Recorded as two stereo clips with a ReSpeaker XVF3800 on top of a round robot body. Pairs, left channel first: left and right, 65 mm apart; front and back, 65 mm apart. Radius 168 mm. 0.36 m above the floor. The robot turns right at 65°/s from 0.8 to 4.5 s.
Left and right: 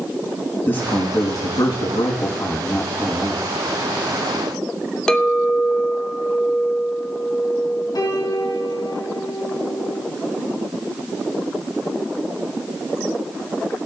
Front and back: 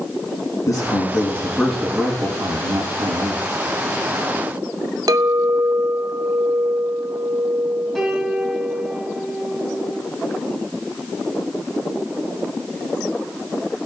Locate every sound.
0.7 s a man speaking: 30° left, 5 m; by 3.5 s 160° right, 5 m
5.1 s a clink: 165° left, 1.2 m
8.0 s a piano: 90° left, 3.5 m